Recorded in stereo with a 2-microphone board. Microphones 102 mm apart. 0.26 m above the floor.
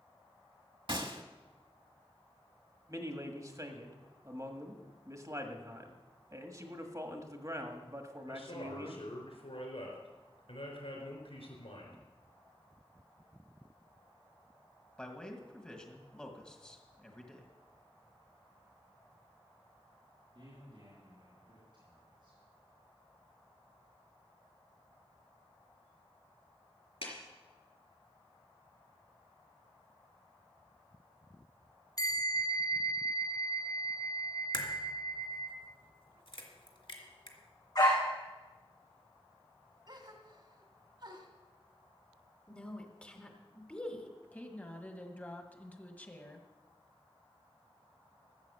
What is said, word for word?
Many ladies fainted, among them Miss Liebenheim, and she would have fallen to the ground but for Maximilian. I saw her, sir, before I left, and I've had no peace of mind. By way of provision, locusts every day. Yin yang routines. No, it cannot be. Kate nodded and dropped into a chair.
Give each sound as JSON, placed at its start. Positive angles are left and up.
{"t": 0.9, "sound": "a gunshot", "side_deg": -50, "distance_m": 1.0}
{"t": 2.9, "sound": "a man speaking", "side_deg": -35, "distance_m": 1.5}
{"t": 8.3, "sound": "a man speaking", "side_deg": 70, "distance_m": 4.0}
{"t": 15.0, "sound": "a man speaking", "side_deg": 10, "distance_m": 1.8}
{"t": 20.3, "sound": "a man speaking", "side_deg": -50, "distance_m": 4.0}
{"t": 27.0, "sound": "a clap", "side_deg": 70, "distance_m": 3.5}
{"t": 32.0, "sound": "a bell", "side_deg": 40, "distance_m": 1.9}
{"t": 34.5, "sound": "a crack", "side_deg": 60, "distance_m": 1.8}
{"t": 37.8, "sound": "a dog barking", "side_deg": 40, "distance_m": 5.5}
{"t": 39.9, "sound": "a gasp", "side_deg": -50, "distance_m": 1.7}
{"t": 42.5, "sound": "a woman speaking", "side_deg": 10, "distance_m": 1.3}
{"t": 44.3, "sound": "a woman speaking", "side_deg": 15, "distance_m": 1.5}